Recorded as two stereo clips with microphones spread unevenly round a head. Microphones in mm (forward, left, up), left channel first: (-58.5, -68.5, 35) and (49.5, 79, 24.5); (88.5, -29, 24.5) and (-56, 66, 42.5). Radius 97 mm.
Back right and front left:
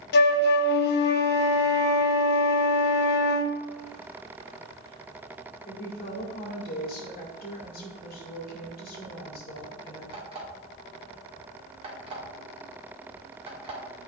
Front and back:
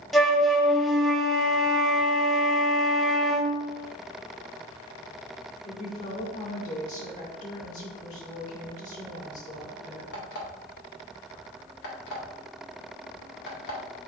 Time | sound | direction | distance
0.1 | a flute | 120° right | 0.7 m
5.7 | a woman speaking | 85° right | 2 m
10.1 | an alarm clock | 10° right | 2 m